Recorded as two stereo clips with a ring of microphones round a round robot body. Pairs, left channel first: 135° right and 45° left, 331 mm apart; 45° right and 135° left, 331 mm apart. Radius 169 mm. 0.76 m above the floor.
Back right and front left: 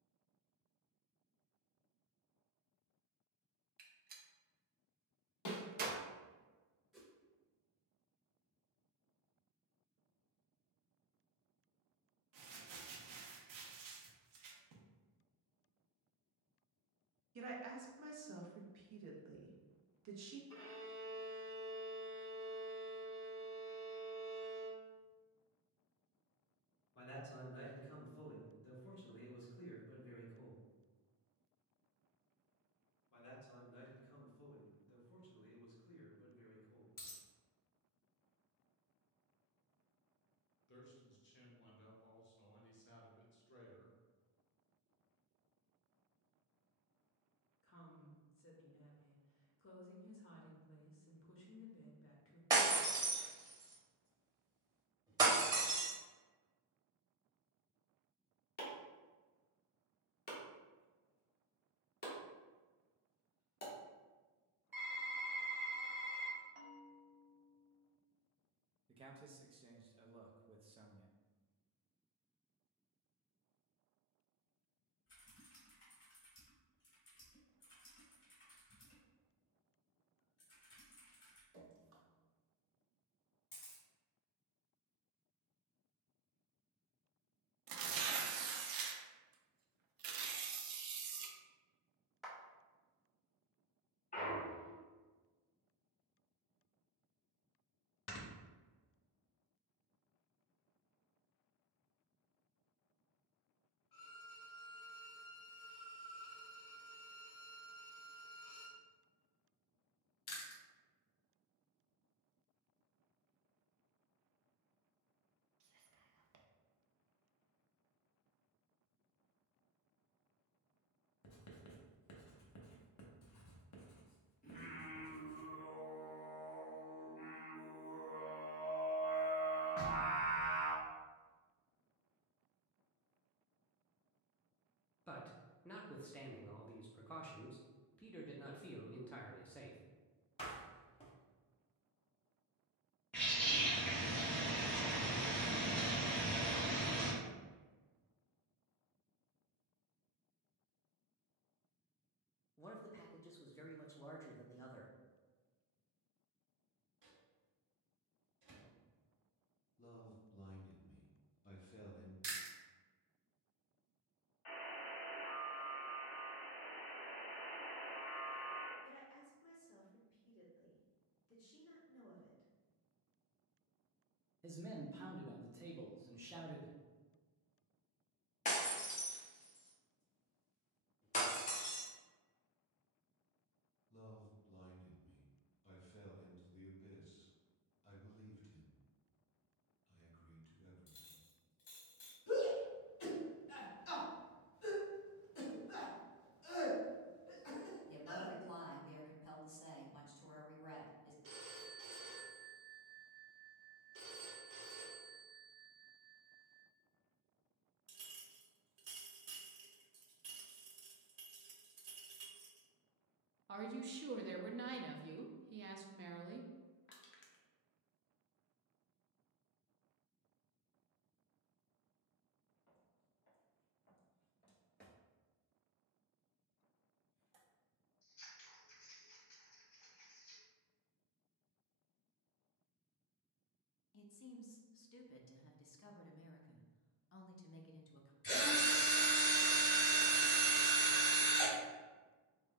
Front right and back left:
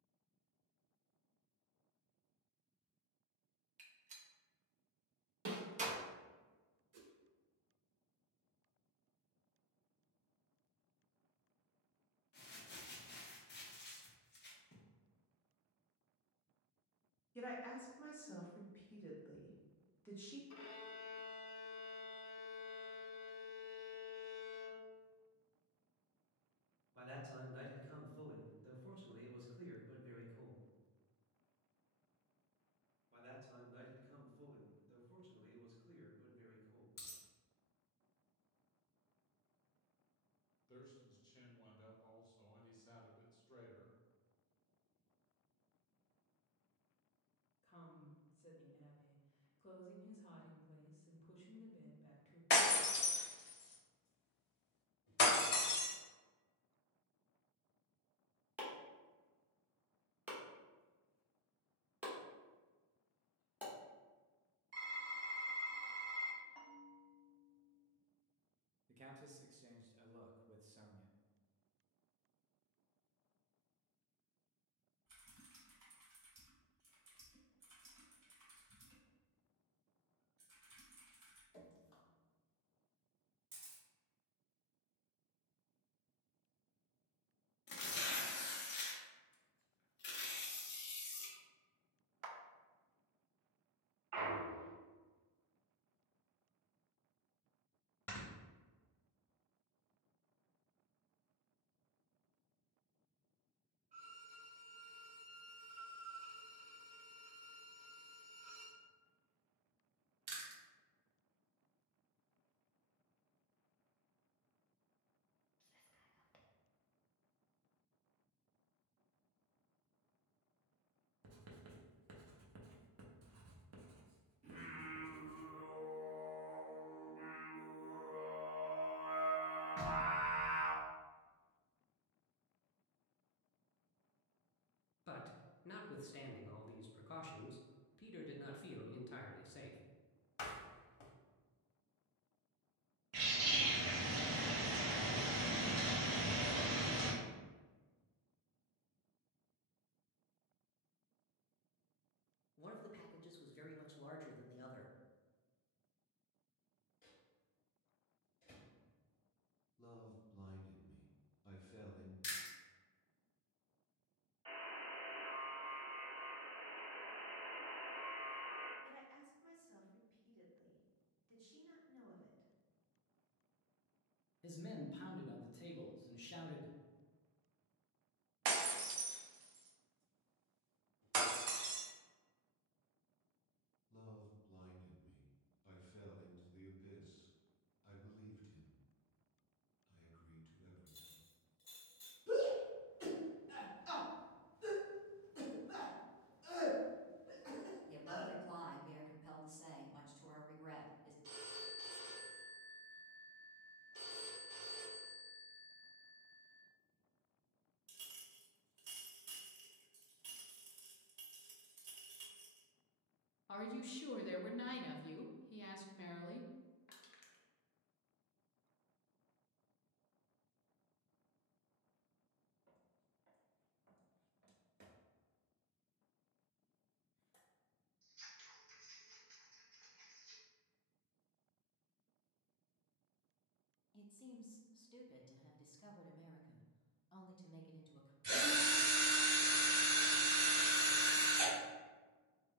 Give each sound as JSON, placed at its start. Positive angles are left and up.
{"t": 3.8, "sound": "a gunshot", "azimuth_deg": 85, "distance_m": 0.6}
{"t": 5.5, "sound": "a snare drum", "azimuth_deg": -170, "distance_m": 1.2}
{"t": 6.9, "sound": "a whoosh", "azimuth_deg": 135, "distance_m": 0.6}
{"t": 12.3, "sound": "crumpling", "azimuth_deg": 15, "distance_m": 0.8}
{"t": 17.4, "sound": "a woman speaking", "azimuth_deg": 35, "distance_m": 0.8}
{"t": 20.5, "sound": "a violin", "azimuth_deg": -60, "distance_m": 0.7}
{"t": 26.9, "sound": "a man speaking", "azimuth_deg": 175, "distance_m": 1.8}
{"t": 33.1, "sound": "a man speaking", "azimuth_deg": -155, "distance_m": 1.3}
{"t": 37.0, "sound": "a dropped coin", "azimuth_deg": -90, "distance_m": 0.5}
{"t": 40.7, "sound": "a man speaking", "azimuth_deg": -115, "distance_m": 0.9}
{"t": 47.6, "sound": "a woman speaking", "azimuth_deg": -110, "distance_m": 0.9}
{"t": 52.5, "sound": "breaking glass", "azimuth_deg": -25, "distance_m": 0.5}
{"t": 58.6, "sound": "chopping", "azimuth_deg": -145, "distance_m": 1.1}
{"t": 64.7, "sound": "typing on a keyboard", "azimuth_deg": 130, "distance_m": 1.1}
{"t": 66.5, "sound": "a bell", "azimuth_deg": 30, "distance_m": 0.6}
{"t": 68.9, "sound": "a man speaking", "azimuth_deg": 95, "distance_m": 0.5}
{"t": 75.1, "sound": "typing on a keyboard", "azimuth_deg": 170, "distance_m": 2.0}
{"t": 81.5, "sound": "dripping", "azimuth_deg": -10, "distance_m": 1.3}
{"t": 83.5, "sound": "a camera shutter", "azimuth_deg": -170, "distance_m": 1.7}
{"t": 87.7, "sound": "tearing paper", "azimuth_deg": 15, "distance_m": 0.6}
{"t": 92.2, "sound": "a clap", "azimuth_deg": 135, "distance_m": 0.5}
{"t": 94.1, "sound": "a clunk", "azimuth_deg": 160, "distance_m": 0.6}
{"t": 98.1, "sound": "snoring", "azimuth_deg": -125, "distance_m": 0.6}
{"t": 103.9, "sound": "a violin", "azimuth_deg": -155, "distance_m": 0.8}
{"t": 110.3, "sound": "chewing", "azimuth_deg": 180, "distance_m": 0.7}
{"t": 115.6, "sound": "whispering", "azimuth_deg": 40, "distance_m": 0.7}
{"t": 121.2, "sound": "writing", "azimuth_deg": -175, "distance_m": 0.6}
{"t": 124.4, "sound": "singing", "azimuth_deg": -175, "distance_m": 0.9}
{"t": 129.8, "sound": "knocking", "azimuth_deg": -160, "distance_m": 1.3}
{"t": 135.1, "sound": "a man speaking", "azimuth_deg": -55, "distance_m": 0.5}
{"t": 140.4, "sound": "a door slam", "azimuth_deg": -60, "distance_m": 0.7}
{"t": 143.1, "sound": "a bird", "azimuth_deg": 140, "distance_m": 1.0}
{"t": 152.6, "sound": "a man speaking", "azimuth_deg": -60, "distance_m": 0.6}
{"t": 157.0, "sound": "a microwave", "azimuth_deg": 20, "distance_m": 1.2}
{"t": 159.8, "sound": "a man speaking", "azimuth_deg": -110, "distance_m": 0.6}
{"t": 162.2, "sound": "chewing", "azimuth_deg": 5, "distance_m": 1.2}
{"t": 164.4, "sound": "a buzzer", "azimuth_deg": -150, "distance_m": 1.8}
{"t": 168.8, "sound": "a woman speaking", "azimuth_deg": 175, "distance_m": 1.5}
{"t": 174.4, "sound": "a man speaking", "azimuth_deg": -30, "distance_m": 0.6}
{"t": 178.4, "sound": "breaking glass", "azimuth_deg": 155, "distance_m": 0.7}
{"t": 183.9, "sound": "a man speaking", "azimuth_deg": -85, "distance_m": 1.1}
{"t": 190.9, "sound": "a clink", "azimuth_deg": -120, "distance_m": 1.0}
{"t": 192.3, "sound": "a shout", "azimuth_deg": -140, "distance_m": 1.8}
{"t": 197.9, "sound": "a woman speaking", "azimuth_deg": -135, "distance_m": 1.4}
{"t": 201.2, "sound": "a phone ringing", "azimuth_deg": 100, "distance_m": 0.9}
{"t": 207.9, "sound": "a clink", "azimuth_deg": 95, "distance_m": 0.7}
{"t": 213.5, "sound": "a woman speaking", "azimuth_deg": 0, "distance_m": 0.5}
{"t": 216.9, "sound": "crushing", "azimuth_deg": -95, "distance_m": 0.5}
{"t": 222.7, "sound": "footsteps", "azimuth_deg": -170, "distance_m": 1.4}
{"t": 228.0, "sound": "scissors", "azimuth_deg": 175, "distance_m": 1.3}
{"t": 233.9, "sound": "a woman speaking", "azimuth_deg": -115, "distance_m": 0.5}
{"t": 238.2, "sound": "a drill", "azimuth_deg": 170, "distance_m": 1.9}